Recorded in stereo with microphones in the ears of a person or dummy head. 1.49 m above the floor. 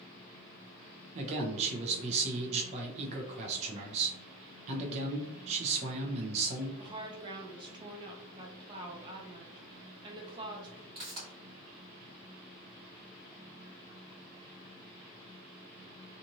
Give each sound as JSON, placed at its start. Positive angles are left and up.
{"t": 1.1, "sound": "a man speaking", "side_deg": -40, "distance_m": 0.7}
{"t": 6.8, "sound": "a woman speaking", "side_deg": -25, "distance_m": 0.8}
{"t": 10.9, "sound": "a pop", "side_deg": -30, "distance_m": 1.6}